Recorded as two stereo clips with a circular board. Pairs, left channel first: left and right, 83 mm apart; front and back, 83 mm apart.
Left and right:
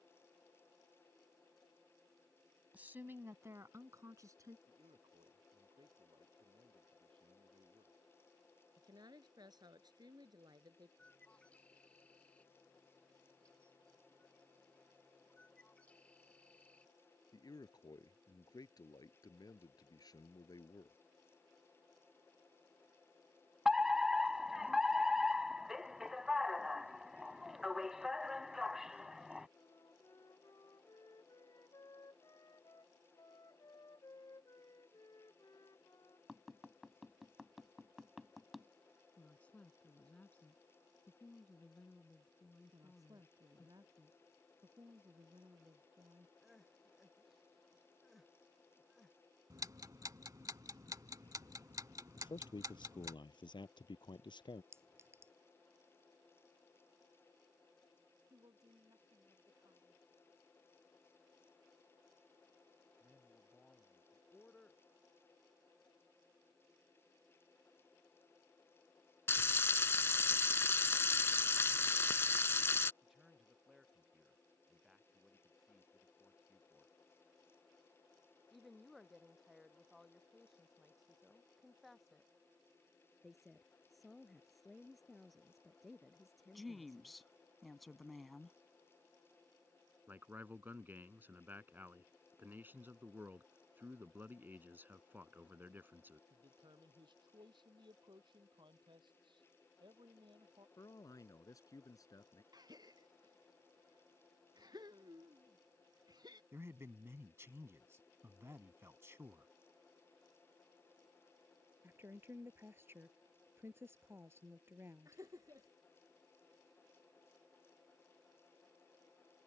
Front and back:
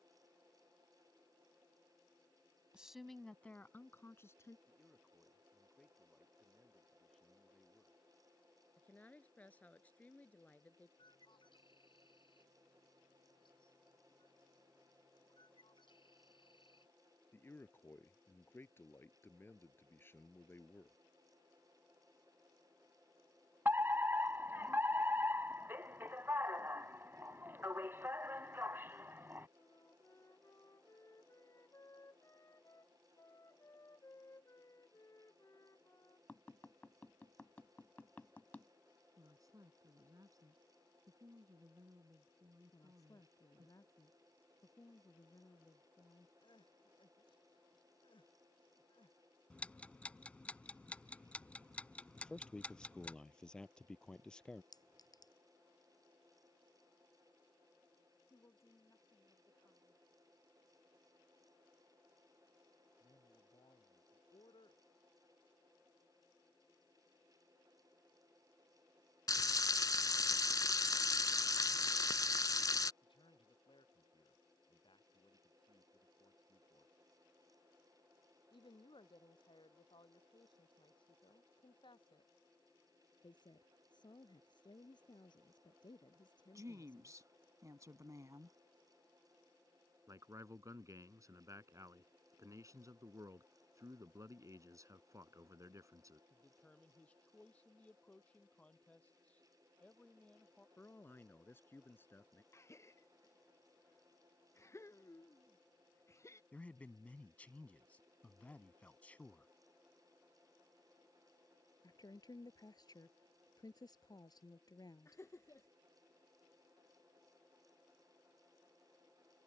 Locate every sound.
2.7 s a woman speaking: 125° right; by 4.6 s 50° right
4.7 s a man speaking: 85° right
8.8 s a woman speaking: 70° right
11.0 s a bird: 15° left
17.3 s a man speaking: 60° left
23.6 s a fire alarm: 165° right
29.6 s a flute: 50° left
36.3 s tapping: 5° right
39.2 s a woman speaking: 160° left
42.7 s a woman speaking: 45° right
46.4 s crying: straight ahead
49.5 s ticking: 70° right
52.2 s a man speaking: 80° left
54.7 s a clink: 35° right
58.3 s a woman speaking: 55° right
63.0 s a man speaking: 10° left
69.3 s frying: 35° left
73.0 s a man speaking: 5° right
78.5 s a woman speaking: straight ahead
83.2 s a woman speaking: straight ahead
86.5 s a woman speaking: straight behind
90.1 s a man speaking: 145° right
96.3 s a man speaking: 70° right
100.8 s a man speaking: 60° left
102.5 s a gasp: 55° right
106.5 s a man speaking: 60° right
111.8 s a woman speaking: 30° right
115.0 s laughter: 50° right